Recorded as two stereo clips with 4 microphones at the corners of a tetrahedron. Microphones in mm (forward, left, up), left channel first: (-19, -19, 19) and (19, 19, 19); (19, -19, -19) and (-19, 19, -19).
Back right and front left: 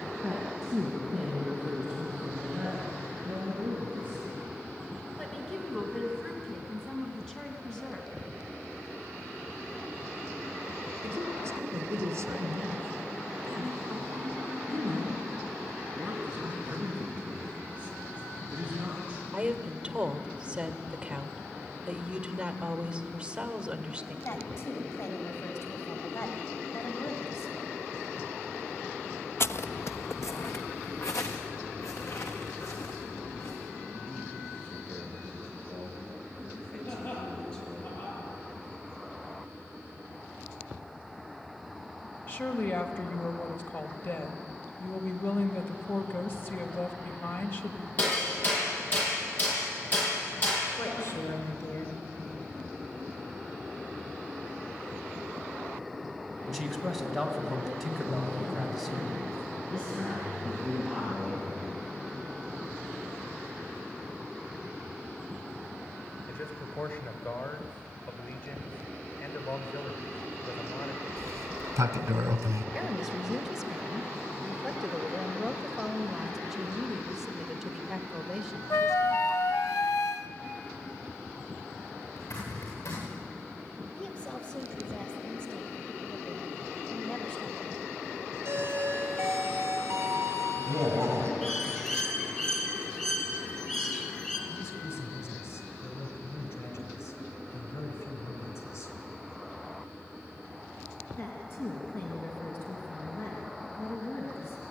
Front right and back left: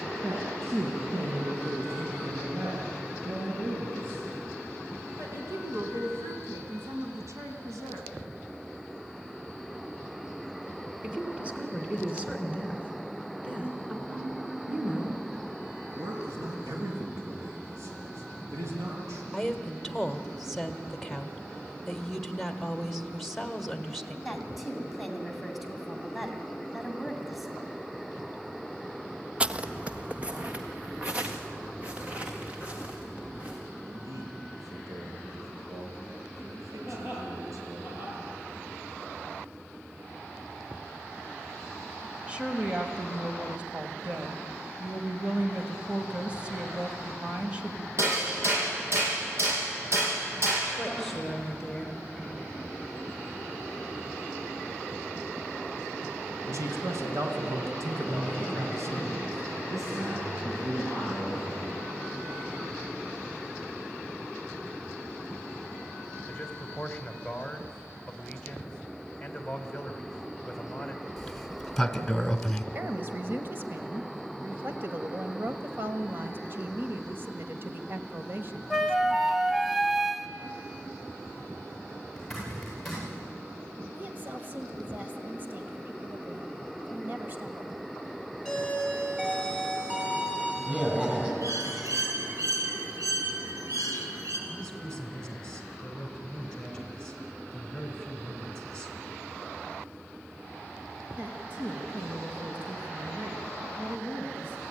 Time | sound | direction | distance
0.2 | a woman speaking | 155° left | 3.5 m
5.2 | a woman speaking | 150° left | 3 m
11.0 | a woman speaking | 70° left | 2.5 m
15.9 | a man speaking | 115° left | 4.5 m
19.3 | a woman speaking | 45° left | 1.5 m
24.2 | a woman speaking | 135° right | 2.5 m
29.4 | footsteps | 160° right | 0.6 m
33.9 | a man speaking | 150° left | 6.5 m
36.9 | laughter | 175° right | 10 m
42.3 | a woman speaking | 165° right | 1.7 m
48.0 | hammering | 170° left | 7.5 m
50.7 | a woman speaking | 130° right | 4.5 m
56.5 | a man speaking | 135° left | 3 m
58.0 | a man speaking | 140° right | 9.5 m
59.7 | a man speaking | 150° left | 6.5 m
66.3 | a man speaking | 120° right | 2 m
71.2 | a sliding door | 40° left | 0.9 m
72.8 | a woman speaking | 130° left | 1.5 m
78.7 | a flute | 135° right | 1.0 m
82.2 | a zipper | 135° right | 9 m
84.0 | a woman speaking | 165° left | 1.9 m
88.5 | a doorbell | 70° left | 4.5 m
91.4 | a bird | 145° left | 3 m
94.5 | a man speaking | 120° right | 3 m
101.2 | a woman speaking | 175° right | 4 m